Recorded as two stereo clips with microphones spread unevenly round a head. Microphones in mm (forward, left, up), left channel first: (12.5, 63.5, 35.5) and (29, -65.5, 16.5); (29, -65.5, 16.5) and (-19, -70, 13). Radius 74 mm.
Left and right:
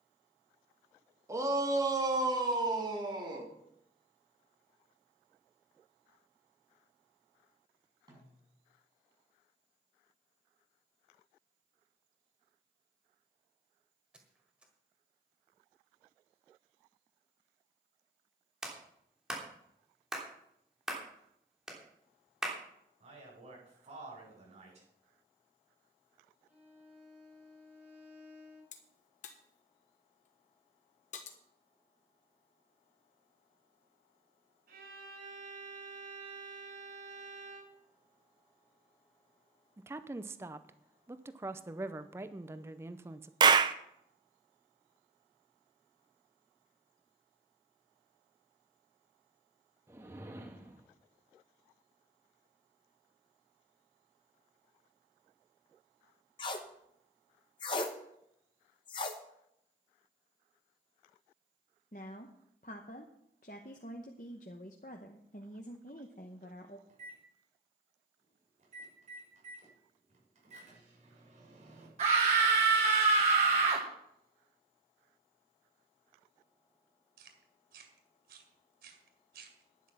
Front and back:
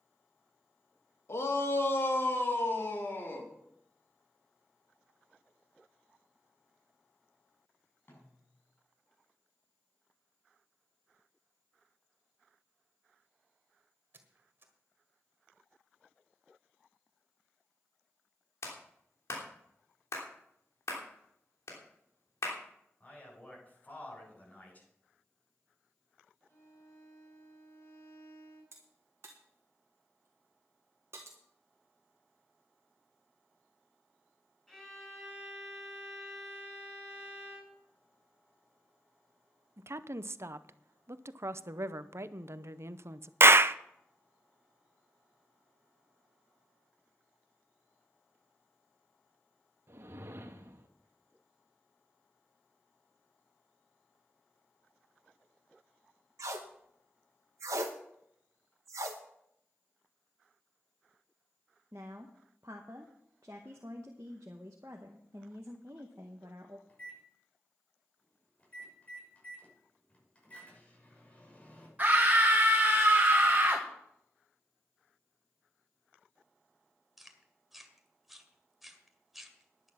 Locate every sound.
1.3 s a shout: 15° right, 2.5 m; by 3.5 s 30° right, 4.5 m
8.1 s a snare drum: 25° right, 6 m
14.1 s a squeak: 170° right, 1.5 m
18.6 s a clap: 5° left, 3 m
23.0 s a man speaking: 45° right, 9 m
26.5 s a violin: 5° right, 6.5 m
28.7 s a crack: 135° left, 1.4 m
34.7 s a violin: 75° right, 7 m
39.8 s a woman speaking: 155° right, 0.7 m
43.4 s a clap: 145° right, 0.5 m
49.9 s a whoosh: 160° right, 1.1 m
56.4 s tape being pulled: 150° left, 1.0 m
61.9 s a woman speaking: 130° left, 0.9 m
66.9 s a microwave: 50° right, 5.5 m
72.0 s a scream: 120° right, 1.7 m
77.2 s chewing: 85° right, 2 m